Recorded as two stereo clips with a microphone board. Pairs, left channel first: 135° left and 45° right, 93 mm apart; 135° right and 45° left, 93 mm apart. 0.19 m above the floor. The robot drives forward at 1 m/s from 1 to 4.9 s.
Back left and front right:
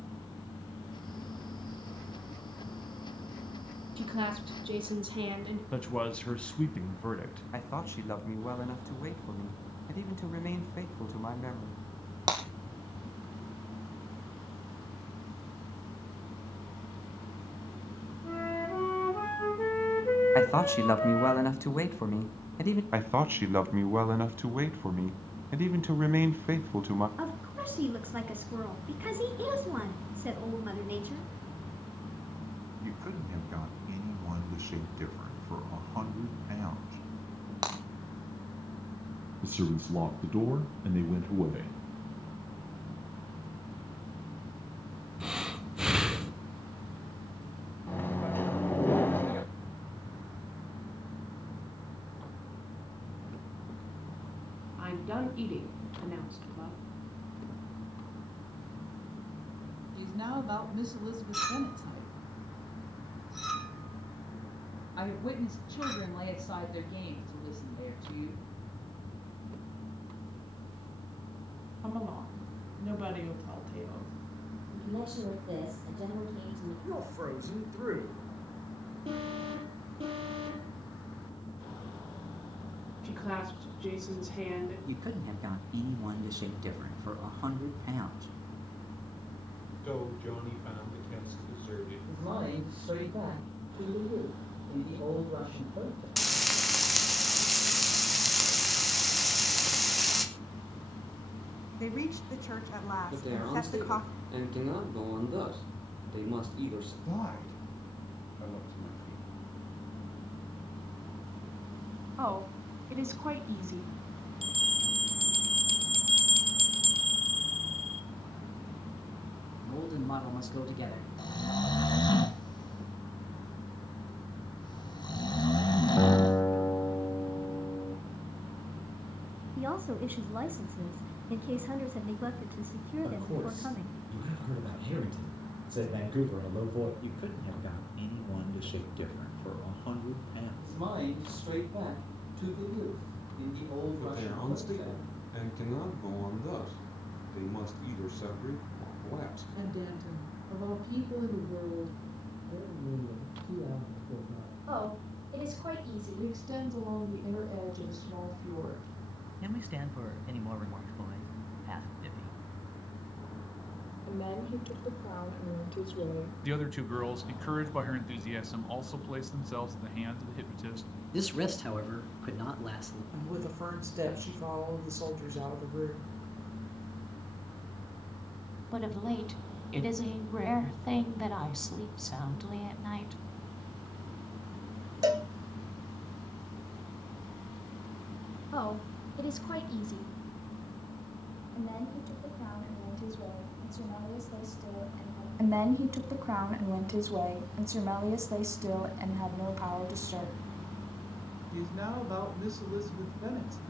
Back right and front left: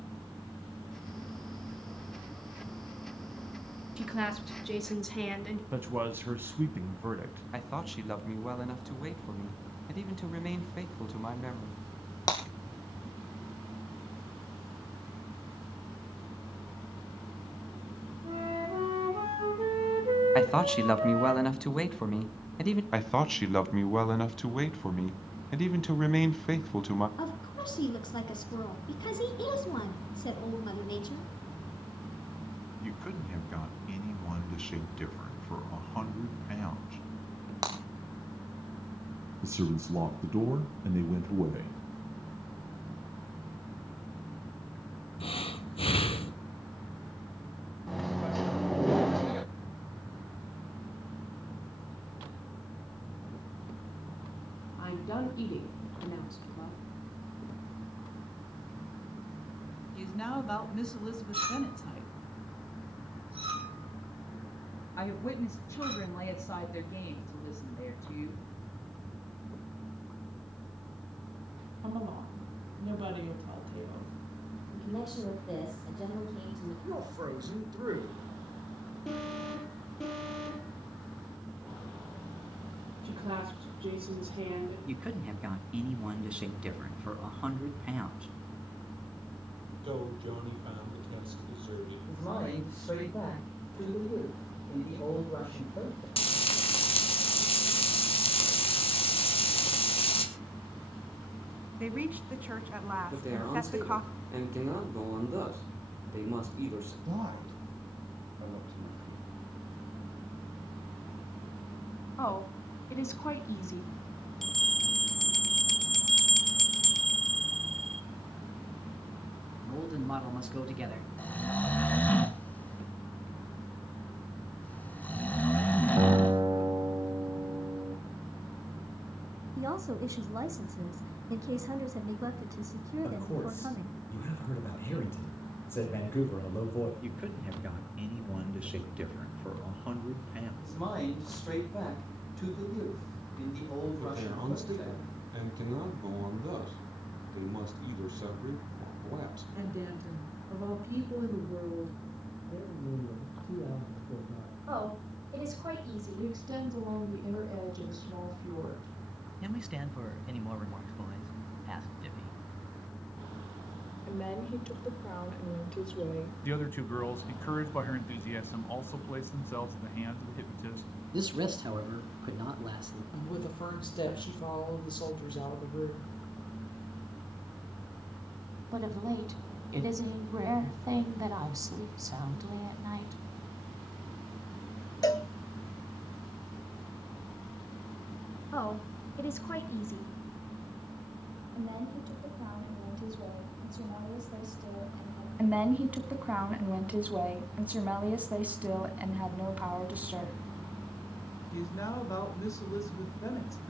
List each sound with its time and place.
4.0 s a woman speaking: 35° right, 3 m; by 5.6 s 50° right, 2.5 m
5.7 s a man speaking: 75° left, 1.1 m
7.5 s a man speaking: 140° left, 1.2 m
12.3 s breaking glass: 90° right, 2.5 m
18.2 s a flute: 65° left, 6 m
20.4 s a man speaking: 150° left, 1.4 m
22.9 s a man speaking: 55° right, 1.1 m
27.2 s a woman speaking: 110° right, 2.5 m
32.8 s a man speaking: 55° right, 1.8 m
37.6 s breaking glass: straight ahead, 3 m
39.4 s a man speaking: 10° left, 1.2 m
45.2 s breathing: 130° right, 0.8 m
47.9 s a microwave: 140° left, 0.8 m
54.8 s a woman speaking: 115° right, 2 m
60.0 s a woman speaking: 55° right, 2 m
61.3 s a clink: 40° left, 5 m
65.0 s a woman speaking: 170° left, 2.5 m
71.8 s a woman speaking: 30° left, 6 m
74.7 s a woman speaking: 45° right, 6 m
76.8 s a man speaking: 10° left, 3.5 m
79.1 s an alarm: 50° right, 8 m
83.0 s a woman speaking: 40° left, 4 m
84.9 s a man speaking: 30° right, 2 m
89.8 s a man speaking: 65° left, 6 m
92.1 s a man speaking: 65° right, 9.5 m
96.2 s frying: 135° right, 1.8 m
101.8 s a woman speaking: 110° left, 1.6 m
103.1 s a man speaking: 15° right, 4.5 m
107.0 s a man speaking: 80° left, 6 m
112.2 s a woman speaking: 95° right, 2.0 m
114.4 s a bell: 50° right, 1.1 m
119.6 s a man speaking: 120° left, 2.5 m
121.2 s snoring: 155° left, 1.0 m
126.0 s a guitar: 80° left, 1.3 m
129.6 s a woman speaking: 15° left, 1.2 m
133.0 s a man speaking: 70° right, 5 m
137.0 s a man speaking: 120° left, 4.5 m
140.6 s a man speaking: 45° right, 9 m
144.0 s a man speaking: 85° left, 5.5 m
149.6 s a woman speaking: 10° right, 3 m
152.5 s a man speaking: 65° right, 4 m
154.7 s a woman speaking: 5° right, 8.5 m
156.2 s a woman speaking: straight ahead, 9 m
159.4 s a man speaking: 25° right, 1.2 m
164.1 s a woman speaking: 145° left, 4 m
166.4 s a man speaking: 125° right, 1.2 m
171.1 s a man speaking: 45° left, 2 m
173.1 s a woman speaking: 105° right, 5 m
178.7 s a woman speaking: 50° left, 2.0 m
185.0 s a cowbell: 90° right, 1.2 m
188.5 s a woman speaking: 165° left, 2.5 m
191.6 s a woman speaking: 85° left, 5 m
195.4 s a woman speaking: 15° right, 1.9 m
201.5 s a woman speaking: 90° right, 3 m